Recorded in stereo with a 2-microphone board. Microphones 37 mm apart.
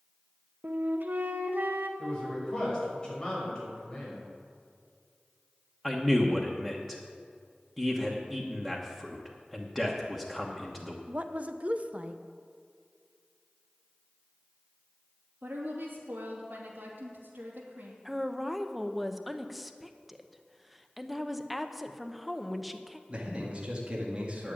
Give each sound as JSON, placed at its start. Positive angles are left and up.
{"t": 0.6, "sound": "a flute", "side_deg": -70, "distance_m": 1.0}
{"t": 2.0, "sound": "a man speaking", "side_deg": 30, "distance_m": 5.5}
{"t": 5.8, "sound": "a man speaking", "side_deg": 5, "distance_m": 1.2}
{"t": 11.1, "sound": "a woman speaking", "side_deg": -35, "distance_m": 0.8}
{"t": 15.4, "sound": "a woman speaking", "side_deg": -65, "distance_m": 2.5}
{"t": 18.1, "sound": "a woman speaking", "side_deg": -10, "distance_m": 0.8}
{"t": 23.1, "sound": "a man speaking", "side_deg": -30, "distance_m": 2.5}